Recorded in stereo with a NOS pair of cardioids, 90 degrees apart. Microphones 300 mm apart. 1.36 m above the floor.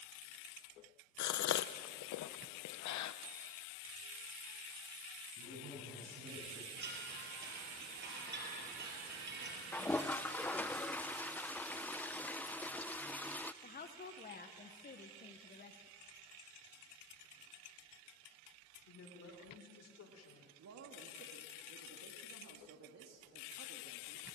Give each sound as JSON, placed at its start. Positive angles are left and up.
{"t": 1.2, "sound": "a gasp", "azimuth_deg": 65, "distance_m": 0.8}
{"t": 3.2, "sound": "a microwave", "azimuth_deg": -50, "distance_m": 0.5}
{"t": 5.4, "sound": "a man speaking", "azimuth_deg": -70, "distance_m": 8.5}
{"t": 6.8, "sound": "a chime", "azimuth_deg": -35, "distance_m": 5.5}
{"t": 9.7, "sound": "a toilet flushing", "azimuth_deg": 5, "distance_m": 0.5}
{"t": 13.6, "sound": "a woman speaking", "azimuth_deg": 30, "distance_m": 1.3}
{"t": 18.9, "sound": "a woman speaking", "azimuth_deg": 55, "distance_m": 5.0}
{"t": 20.6, "sound": "a man speaking", "azimuth_deg": -60, "distance_m": 2.5}